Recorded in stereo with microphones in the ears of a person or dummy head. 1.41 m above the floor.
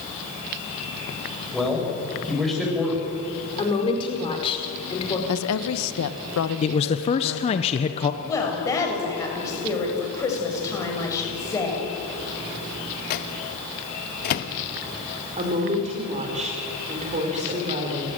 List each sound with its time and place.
1.5 s a man speaking: 5° right (ahead or behind), 6.5 m
3.6 s a woman speaking: 30° left (ahead or behind), 4.5 m
5.3 s a woman speaking: 80° left, 1.7 m
6.6 s a man speaking: 35° left (ahead or behind), 1.1 m
8.2 s a woman speaking: 20° left (ahead or behind), 6 m
13.1 s a microwave: 40° left (ahead or behind), 1.1 m
15.4 s a woman speaking: 35° right (ahead or behind), 5 m